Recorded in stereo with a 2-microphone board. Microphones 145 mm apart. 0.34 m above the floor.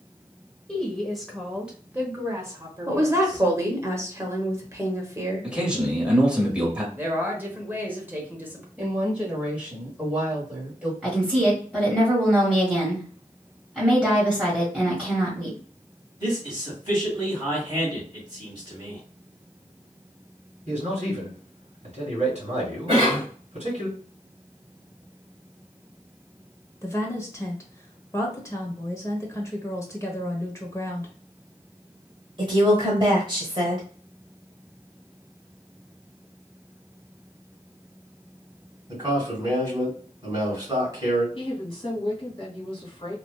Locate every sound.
0.7 s a woman speaking: 5° left (ahead or behind), 1.2 m; by 3.5 s 30° right (ahead or behind), 1.1 m
2.9 s a woman speaking: 20° right (ahead or behind), 0.9 m
5.4 s a man speaking: 5° right (ahead or behind), 1.2 m
6.9 s a man speaking: 15° right (ahead or behind), 0.8 m
8.8 s a woman speaking: 10° right (ahead or behind), 1.5 m
11.0 s a woman speaking: 10° right (ahead or behind), 1.3 m
16.2 s a man speaking: 30° right (ahead or behind), 1.9 m
20.7 s a man speaking: 50° right (ahead or behind), 2 m
22.9 s a cough: 40° right (ahead or behind), 2 m
26.8 s a woman speaking: 20° left (ahead or behind), 0.9 m
32.4 s a woman speaking: 35° right (ahead or behind), 1.0 m
38.9 s a man speaking: 30° right (ahead or behind), 2.0 m
41.4 s a woman speaking: 40° left (ahead or behind), 1.5 m